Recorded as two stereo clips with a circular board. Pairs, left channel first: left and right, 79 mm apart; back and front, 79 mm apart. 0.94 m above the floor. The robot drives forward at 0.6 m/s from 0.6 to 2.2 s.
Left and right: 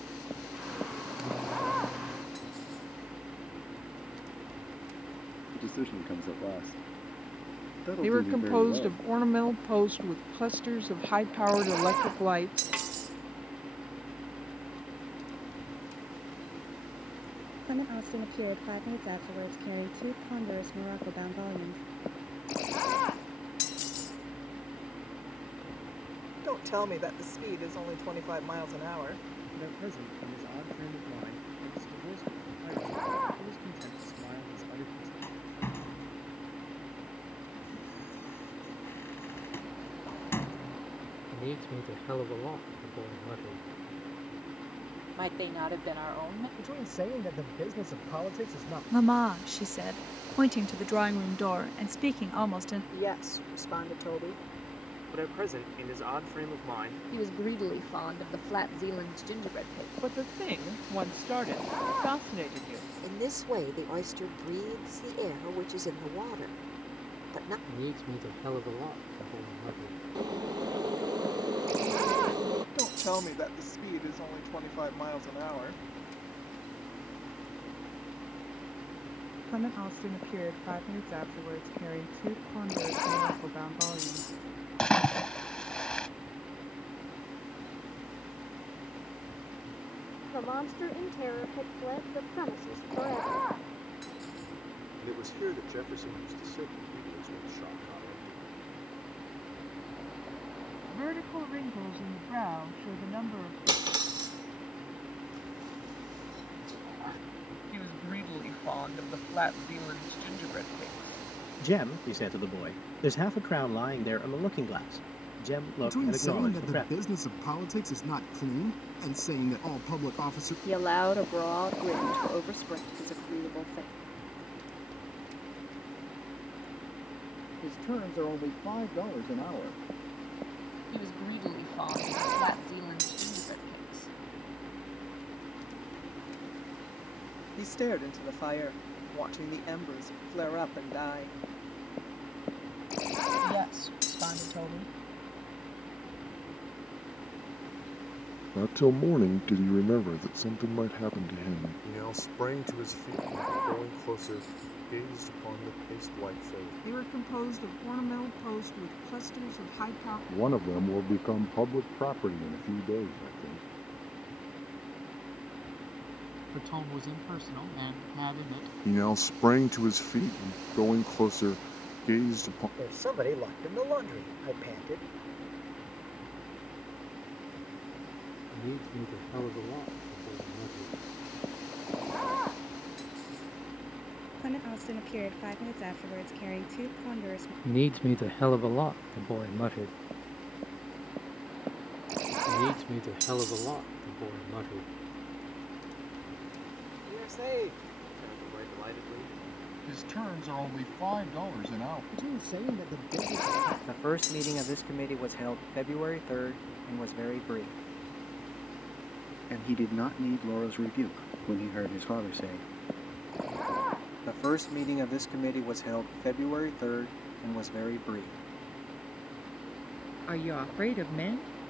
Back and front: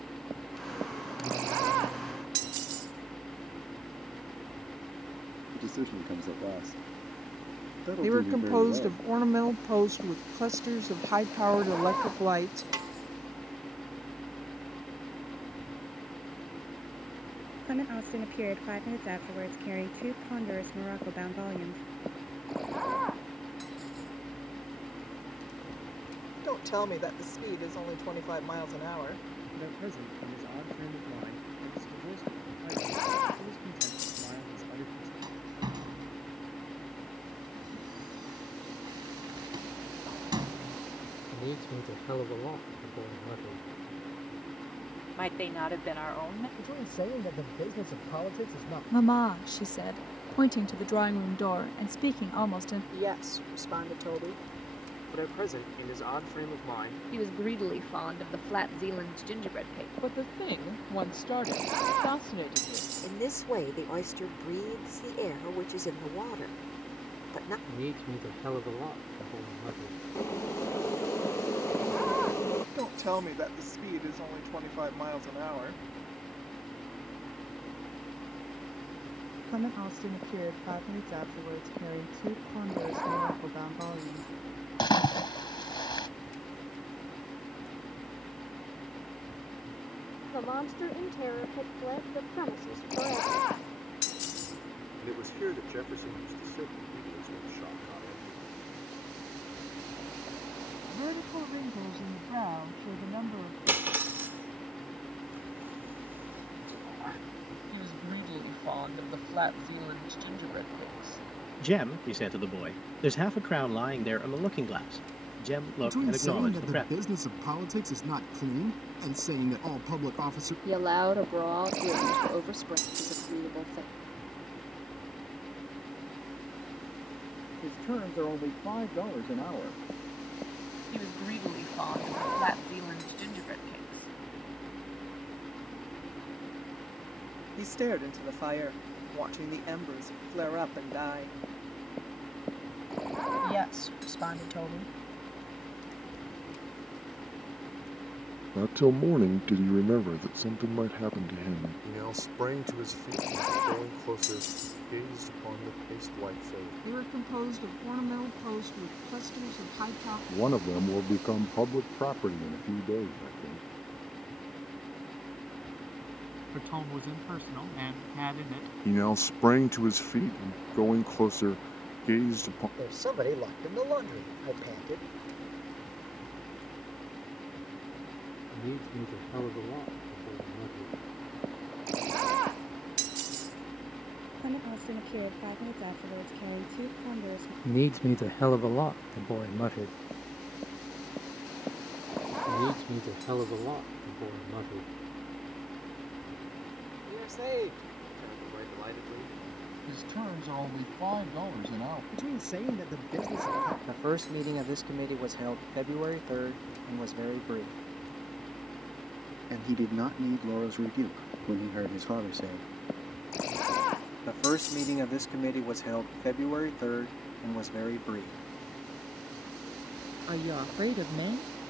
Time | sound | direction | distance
5.5 | a man speaking | 20° left | ?
8.0 | a woman speaking | 25° right | ?
12.7 | a snare drum | 20° right | ?
17.6 | a woman speaking | 65° right | ?
26.4 | a woman speaking | 140° right | ?
29.6 | a man speaking | 45° right | ?
35.2 | a rattle | 30° left | ?
41.3 | a man speaking | 165° left | ?
45.2 | a woman speaking | 110° right | ?
46.6 | a man speaking | 175° right | ?
48.9 | a woman speaking | 175° right | ?
52.9 | a woman speaking | 40° left | ?
55.1 | a man speaking | 145° right | ?
57.1 | a woman speaking | 110° left | ?
60.0 | a woman speaking | 160° right | ?
63.0 | a woman speaking | 125° right | ?
67.7 | a man speaking | 70° right | ?
70.2 | boiling | 120° right | ?
72.8 | a woman speaking | 50° left | ?
79.5 | a woman speaking | 25° right | ?
84.8 | a splash | 170° left | ?
90.3 | a woman speaking | 140° left | ?
95.0 | a man speaking | 55° right | ?
100.9 | a woman speaking | 20° right | ?
103.7 | cutlery clinking | 65° right | ?
107.7 | a woman speaking | 20° left | ?
111.6 | a man speaking | 100° left | ?
115.8 | a man speaking | 45° left | ?
120.7 | a woman speaking | 25° left | ?
127.6 | a man speaking | 120° left | ?
130.9 | a woman speaking | 110° left | ?
137.6 | a woman speaking | 50° left | ?
143.4 | a woman speaking | 100° right | ?
148.6 | a man speaking | 50° left | ?
151.8 | a man speaking | 40° left | ?
156.8 | a woman speaking | 40° left | ?
160.3 | a man speaking | 130° left | ?
166.5 | a man speaking | 70° right | ?
168.8 | a man speaking | 130° left | ?
172.8 | a man speaking | 35° right | ?
178.5 | a man speaking | 135° left | ?
184.4 | a woman speaking | straight ahead | ?
187.6 | a man speaking | 150° left | ?
192.5 | a man speaking | 5° right | ?
197.1 | a man speaking | 40° right | ?
199.9 | a man speaking | 10° right | ?
202.1 | a man speaking | 80° right | ?
203.9 | a man speaking | 25° left | ?
209.5 | a man speaking | 25° left | ?
214.3 | a man speaking | 135° left | ?
220.3 | a woman speaking | 20° left | ?